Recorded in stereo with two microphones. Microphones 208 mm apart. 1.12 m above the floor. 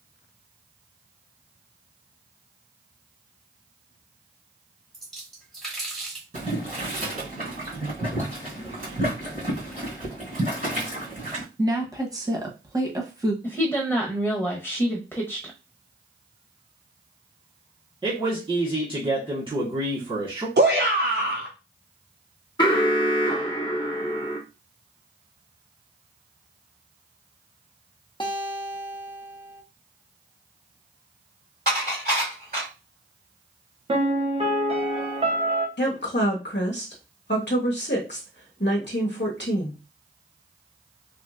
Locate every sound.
4.9 s a splash: centre (ahead or behind), 1.5 m
6.3 s boiling: 45° right (ahead or behind), 2.5 m
11.6 s a woman speaking: 15° right (ahead or behind), 0.9 m
13.4 s a woman speaking: 10° left (ahead or behind), 0.8 m
18.0 s a man speaking: 25° right (ahead or behind), 1.2 m
20.6 s a shout: 55° right (ahead or behind), 0.6 m
22.6 s an alarm: 20° left (ahead or behind), 1.0 m
28.2 s a guitar: 25° left (ahead or behind), 0.7 m
31.7 s dishes clattering: 50° right (ahead or behind), 2 m
33.9 s a piano: 30° right (ahead or behind), 0.8 m
35.8 s a woman speaking: 55° left (ahead or behind), 0.9 m